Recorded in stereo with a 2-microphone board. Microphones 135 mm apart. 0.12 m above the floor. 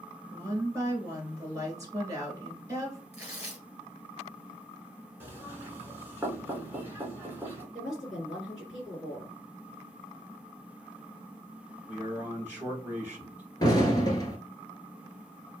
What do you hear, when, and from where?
0.3 s a woman speaking: 25° right (ahead or behind), 1.3 m
3.1 s tearing paper: 15° right (ahead or behind), 1.1 m
5.2 s knocking: 15° right (ahead or behind), 1.1 m
7.7 s a woman speaking: 5° right (ahead or behind), 1.9 m
11.9 s a man speaking: 15° right (ahead or behind), 1.3 m
13.6 s an explosion: 30° left (ahead or behind), 0.8 m